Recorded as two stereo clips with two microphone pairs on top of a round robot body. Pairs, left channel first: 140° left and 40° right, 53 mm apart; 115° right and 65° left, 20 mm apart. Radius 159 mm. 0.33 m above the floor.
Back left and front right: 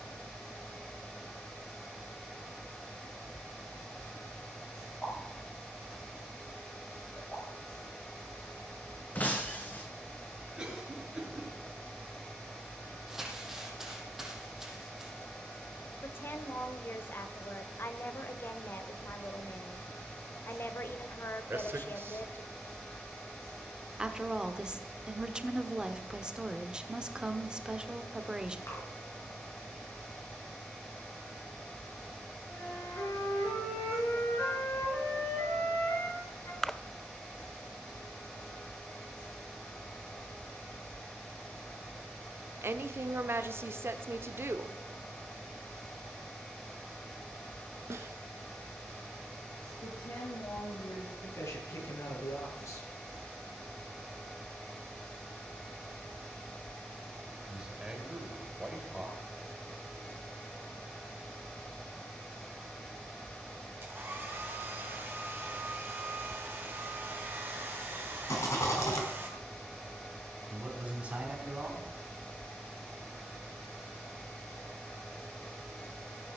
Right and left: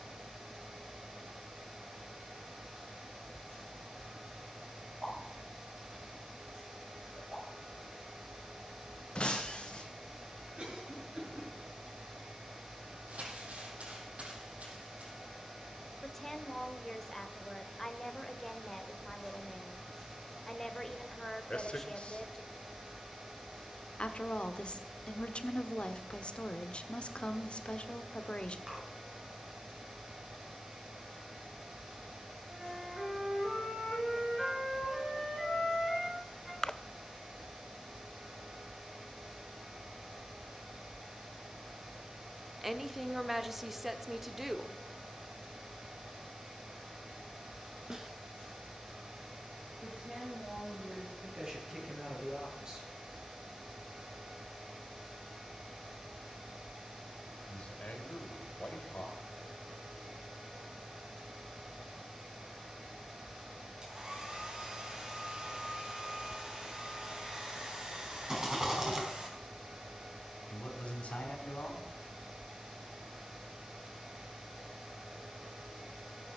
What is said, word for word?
For ten long years afterward, I never again met with my little Minnie. I never even heard whether she had Essex. lived. After all, this enrichment of life by storage must come with special preparation. Anything your majesty sets me to do. For ten long years. I think I should kick him out of the office. His anger was white hot. And what was inside after all?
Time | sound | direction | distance
5.0 | a pop | 75° left | 6.5 m
9.2 | breaking glass | 155° right | 1.5 m
10.6 | a cough | 35° left | 5.5 m
13.1 | crumpling | 45° left | 4.5 m
16.0 | a woman speaking | 170° left | 1.6 m
21.5 | a man speaking | 85° right | 1.7 m
24.0 | a woman speaking | 120° right | 1.4 m
28.7 | a splash | 115° left | 7 m
32.5 | a flute | 145° left | 7 m
36.6 | a splash | 160° right | 0.6 m
42.6 | a woman speaking | 5° right | 1.2 m
47.9 | a snare drum | 5° right | 1.3 m
49.8 | a woman speaking | 130° left | 7.5 m
51.2 | a man speaking | 120° left | 7.5 m
57.5 | a man speaking | 115° right | 3.5 m
63.8 | a hair dryer | 10° left | 4.5 m
68.3 | a rattle | 130° left | 5 m
70.5 | a man speaking | 105° right | 3.5 m